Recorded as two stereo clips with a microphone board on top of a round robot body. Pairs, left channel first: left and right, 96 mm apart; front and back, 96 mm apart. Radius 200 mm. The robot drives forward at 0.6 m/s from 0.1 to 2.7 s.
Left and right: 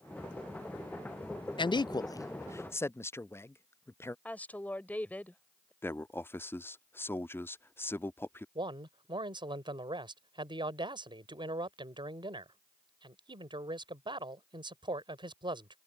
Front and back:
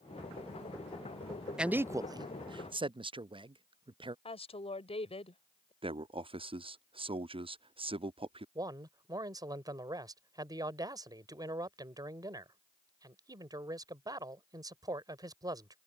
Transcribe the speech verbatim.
And equally, said Mister Wegg, repair. As to Lord David, there were officers, soldiers, civil population. One, more insolent than the rest, had the audacity to interrupt him during dinner, and even to risk a battle in support of his pleasantry.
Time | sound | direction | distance
1.6 | a man speaking | 95° left | ?
4.2 | a woman speaking | 15° left | ?
5.8 | a man speaking | 155° left | ?
8.6 | a man speaking | 130° right | ?